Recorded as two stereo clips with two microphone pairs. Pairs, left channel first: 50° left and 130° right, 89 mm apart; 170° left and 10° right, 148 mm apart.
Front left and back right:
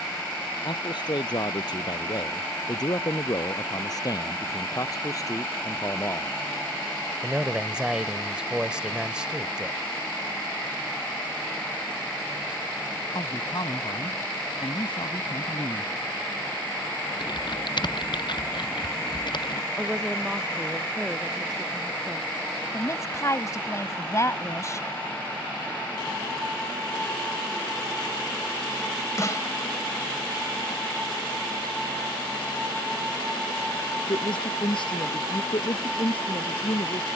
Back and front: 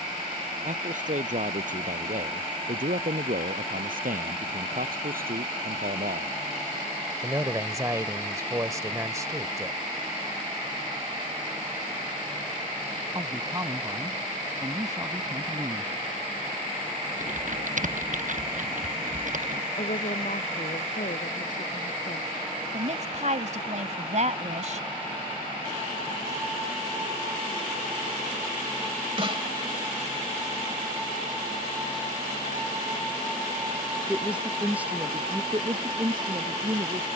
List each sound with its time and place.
0.7 s a man speaking: 20° left; by 6.3 s straight ahead
7.2 s a man speaking: 55° right
13.2 s a man speaking: 50° left
17.2 s typing on a keyboard: 20° left
19.8 s a woman speaking: 150° left
22.7 s a woman speaking: 5° left
29.2 s a snare drum: 20° left
34.1 s a woman speaking: 70° left
35.5 s a woman speaking: 50° left